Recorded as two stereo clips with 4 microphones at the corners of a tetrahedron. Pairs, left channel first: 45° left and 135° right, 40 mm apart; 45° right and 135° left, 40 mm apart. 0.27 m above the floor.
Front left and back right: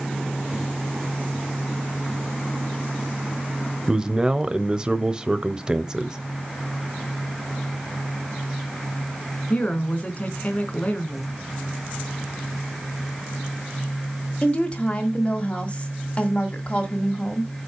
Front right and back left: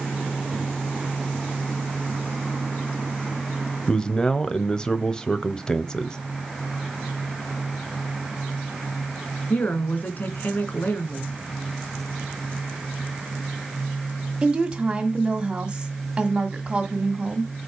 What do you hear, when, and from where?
3.9 s a man speaking: 95° right, 1.0 m
9.5 s a woman speaking: 5° right, 2.5 m
14.4 s a woman speaking: 80° left, 1.7 m